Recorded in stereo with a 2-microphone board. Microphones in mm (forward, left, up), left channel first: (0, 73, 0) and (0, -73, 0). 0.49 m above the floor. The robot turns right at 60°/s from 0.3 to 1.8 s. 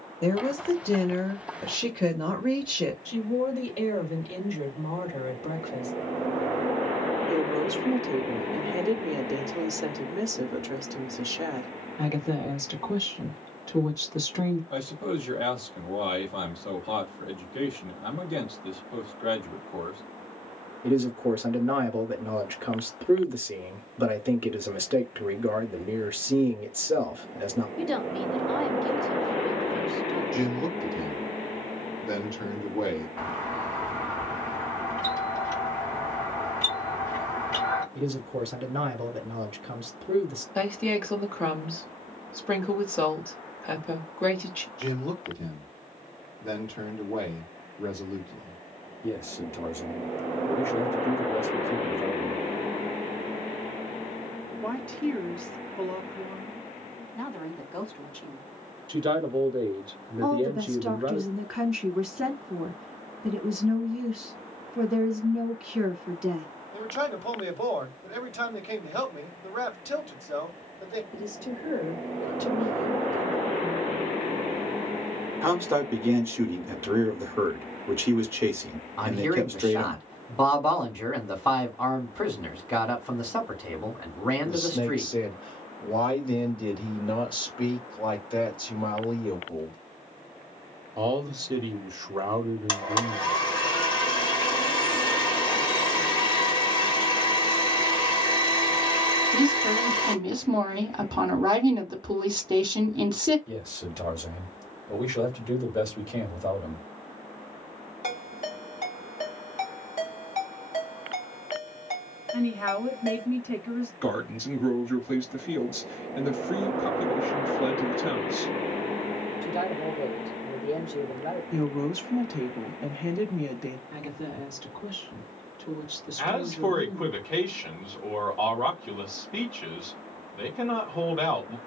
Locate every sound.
0.2 s a woman speaking: 20° left (ahead or behind), 0.7 m; by 3.0 s 10° right (ahead or behind), 0.7 m
3.0 s a woman speaking: 50° left (ahead or behind), 1.8 m
7.3 s a woman speaking: 25° right (ahead or behind), 0.7 m
12.0 s a woman speaking: 25° left (ahead or behind), 0.9 m
14.7 s a man speaking: 40° left (ahead or behind), 1.2 m
20.8 s a man speaking: 15° right (ahead or behind), 0.9 m
27.8 s a woman speaking: centre (ahead or behind), 0.9 m
30.3 s a man speaking: 25° left (ahead or behind), 1.0 m
33.2 s a doorbell: 20° left (ahead or behind), 2 m
38.0 s a man speaking: 40° right (ahead or behind), 0.9 m
40.5 s a woman speaking: 10° left (ahead or behind), 1.2 m
44.8 s a man speaking: 25° left (ahead or behind), 1.5 m
49.0 s a man speaking: 15° left (ahead or behind), 1.0 m
54.6 s a woman speaking: 5° left (ahead or behind), 0.7 m
57.1 s a woman speaking: 10° left (ahead or behind), 1.4 m
58.9 s a man speaking: 35° right (ahead or behind), 0.8 m
60.2 s a woman speaking: 5° right (ahead or behind), 1.2 m
66.7 s a man speaking: 45° left (ahead or behind), 1.9 m
71.1 s a woman speaking: 50° left (ahead or behind), 1.6 m
75.4 s a man speaking: 20° right (ahead or behind), 0.8 m
79.0 s a man speaking: 25° left (ahead or behind), 1.3 m
84.5 s a man speaking: 35° left (ahead or behind), 1.3 m
91.0 s a man speaking: 25° right (ahead or behind), 0.7 m
92.7 s a blender: 35° left (ahead or behind), 1.0 m
99.3 s a woman speaking: 30° right (ahead or behind), 0.9 m
103.5 s a man speaking: 25° left (ahead or behind), 1.7 m
108.0 s a ringtone: 60° left (ahead or behind), 1.7 m
112.3 s a woman speaking: 15° left (ahead or behind), 0.7 m
114.0 s a man speaking: 15° left (ahead or behind), 1.1 m
119.4 s a man speaking: 50° left (ahead or behind), 1.2 m
121.5 s a woman speaking: 20° left (ahead or behind), 0.7 m
123.9 s a woman speaking: 55° left (ahead or behind), 1.8 m
126.2 s a man speaking: 5° left (ahead or behind), 1.5 m